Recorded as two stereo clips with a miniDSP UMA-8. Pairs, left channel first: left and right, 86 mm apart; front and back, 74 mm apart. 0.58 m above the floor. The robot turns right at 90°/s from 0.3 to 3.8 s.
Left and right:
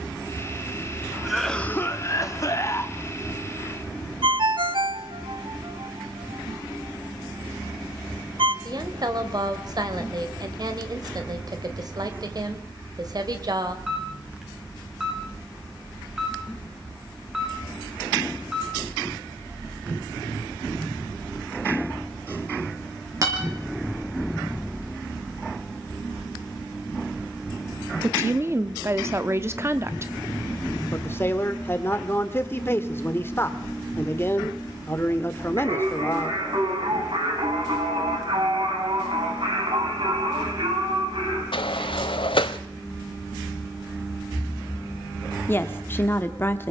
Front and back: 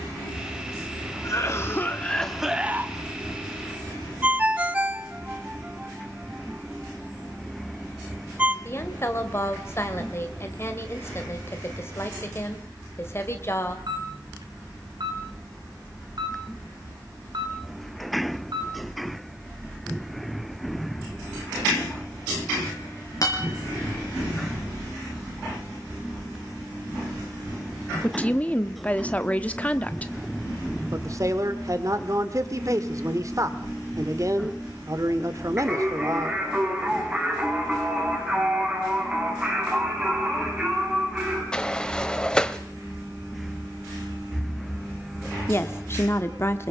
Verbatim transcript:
The young fellow bowed silently, and Annie instantly took a dislike to him, his heavy jaw, What do you mean by this outrageous conduct? But the sailor had not gone fifty paces when he stopped, and again, uttering a tremendous hurrah, Yes, she nodded brightly.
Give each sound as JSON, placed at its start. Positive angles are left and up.
{"t": 1.2, "sound": "a cough", "azimuth_deg": -10, "distance_m": 1.5}
{"t": 4.2, "sound": "a ringtone", "azimuth_deg": -110, "distance_m": 0.9}
{"t": 8.7, "sound": "a woman speaking", "azimuth_deg": -55, "distance_m": 2.5}
{"t": 13.9, "sound": "a camera shutter", "azimuth_deg": -175, "distance_m": 4.0}
{"t": 23.2, "sound": "a guitar", "azimuth_deg": -40, "distance_m": 7.0}
{"t": 28.0, "sound": "a woman speaking", "azimuth_deg": -55, "distance_m": 1.1}
{"t": 30.9, "sound": "a man speaking", "azimuth_deg": 150, "distance_m": 1.8}
{"t": 35.6, "sound": "singing", "azimuth_deg": -105, "distance_m": 5.5}
{"t": 41.5, "sound": "a sliding door", "azimuth_deg": 80, "distance_m": 0.9}
{"t": 45.5, "sound": "a woman speaking", "azimuth_deg": 40, "distance_m": 1.4}